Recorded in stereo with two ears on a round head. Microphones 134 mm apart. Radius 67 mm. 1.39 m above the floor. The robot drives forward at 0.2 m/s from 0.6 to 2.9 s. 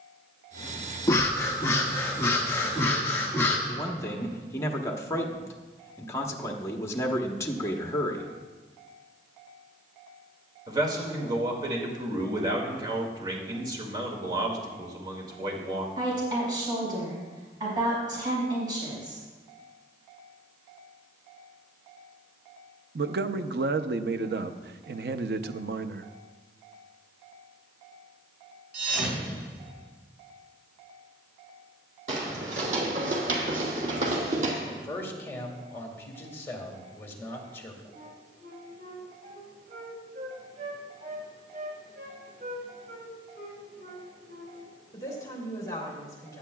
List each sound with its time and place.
1.1 s breathing: 20° left (ahead or behind), 1.3 m
3.7 s a man speaking: 20° left (ahead or behind), 1.1 m
10.7 s a man speaking: 30° right (ahead or behind), 2 m
16.0 s a woman speaking: 30° right (ahead or behind), 5 m
22.9 s a man speaking: 75° right (ahead or behind), 0.6 m
28.7 s a thud: 50° right (ahead or behind), 3 m
32.1 s footsteps: 55° right (ahead or behind), 3 m
34.6 s a man speaking: 15° left (ahead or behind), 1.9 m
38.0 s a flute: 60° right (ahead or behind), 3 m
44.9 s a woman speaking: 25° left (ahead or behind), 3 m